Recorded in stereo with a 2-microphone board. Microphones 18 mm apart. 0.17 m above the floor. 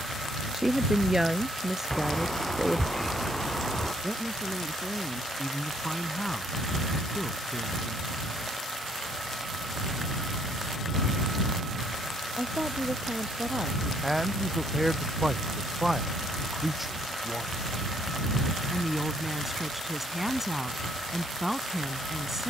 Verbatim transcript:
She had been young, misguided, faithful. What miscellaneous land, even the fine house, still cares for me. I thought we were planned for us. And we prepared to fight with fire, creature, water. And the old man stretched his hands out and felt him and said,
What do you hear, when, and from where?
0.5 s a woman speaking: 35° right (ahead or behind)
1.9 s a bird: 15° left (ahead or behind)
4.0 s a woman speaking: 55° left (ahead or behind)
5.4 s a man speaking: 35° left (ahead or behind)
12.4 s a woman speaking: 75° right (ahead or behind)
14.0 s a man speaking: 20° right (ahead or behind)
18.7 s a woman speaking: 10° right (ahead or behind)